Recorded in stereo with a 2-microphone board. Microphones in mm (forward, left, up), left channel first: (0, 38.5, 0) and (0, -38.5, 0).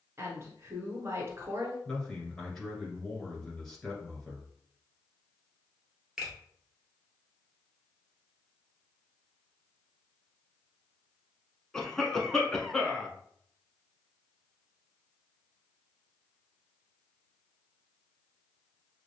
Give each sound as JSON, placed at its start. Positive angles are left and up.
{"t": 0.2, "sound": "a woman speaking", "side_deg": -35, "distance_m": 1.5}
{"t": 1.9, "sound": "a man speaking", "side_deg": 10, "distance_m": 1.9}
{"t": 6.2, "sound": "a finger snap", "side_deg": -10, "distance_m": 2.5}
{"t": 11.7, "sound": "a cough", "side_deg": 5, "distance_m": 1.1}